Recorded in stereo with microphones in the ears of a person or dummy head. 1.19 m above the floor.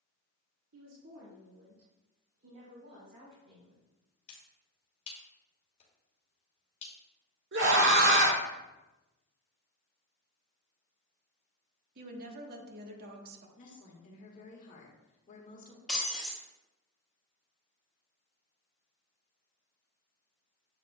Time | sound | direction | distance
0.7 | a woman speaking | 80° right | 2 m
4.3 | a finger snap | 40° left (ahead or behind) | 3 m
7.5 | a scream | 60° right (ahead or behind) | 1.9 m
11.9 | a woman speaking | 50° right (ahead or behind) | 1.5 m
13.6 | a woman speaking | 40° left (ahead or behind) | 1.7 m
15.9 | breaking glass | 5° left (ahead or behind) | 1.5 m